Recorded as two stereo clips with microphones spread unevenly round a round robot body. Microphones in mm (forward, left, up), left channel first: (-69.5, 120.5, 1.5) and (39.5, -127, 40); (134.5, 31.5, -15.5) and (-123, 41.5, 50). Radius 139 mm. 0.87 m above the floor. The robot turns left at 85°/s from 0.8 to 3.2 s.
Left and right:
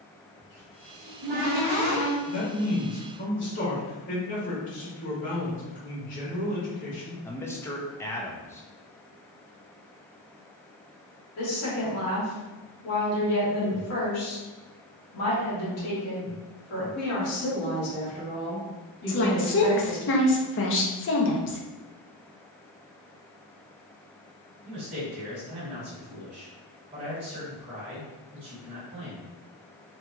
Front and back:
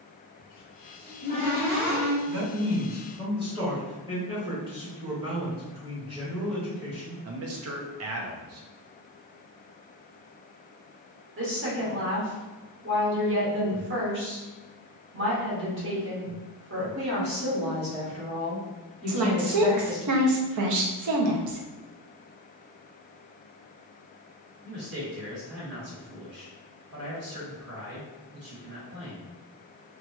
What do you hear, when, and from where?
0.4 s a cupboard door: 10° right, 0.9 m; by 2.2 s 125° right, 0.9 m
2.3 s a man speaking: 175° left, 1.2 m; by 7.1 s 95° left, 1.2 m
7.2 s a man speaking: 175° left, 0.6 m
11.4 s a woman speaking: 125° left, 1.5 m
16.9 s a woman speaking: 145° left, 1.8 m
19.1 s a woman speaking: 155° left, 0.7 m
24.6 s a man speaking: 135° right, 1.3 m